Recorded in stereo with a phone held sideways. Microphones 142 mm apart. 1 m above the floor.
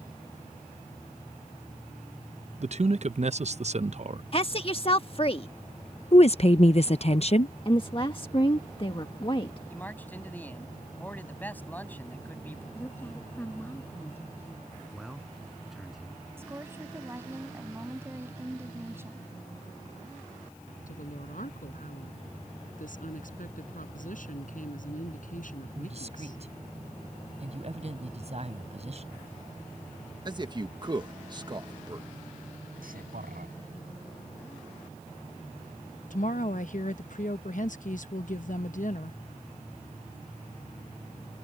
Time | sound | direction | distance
2.6 | a man speaking | 50° right (ahead or behind) | ?
4.3 | a woman speaking | 40° left (ahead or behind) | ?
6.1 | a woman speaking | 45° left (ahead or behind) | ?
7.7 | a woman speaking | 35° left (ahead or behind) | ?
9.7 | a man speaking | 10° left (ahead or behind) | ?
12.8 | a woman speaking | 15° left (ahead or behind) | ?
14.9 | a man speaking | 5° right (ahead or behind) | ?
16.4 | a woman speaking | 15° right (ahead or behind) | ?
20.9 | a woman speaking | 65° left (ahead or behind) | ?
25.8 | a man speaking | 50° right (ahead or behind) | ?
30.2 | a man speaking | 30° right (ahead or behind) | ?
32.8 | a man speaking | 85° right | ?
36.1 | a woman speaking | 65° left (ahead or behind) | ?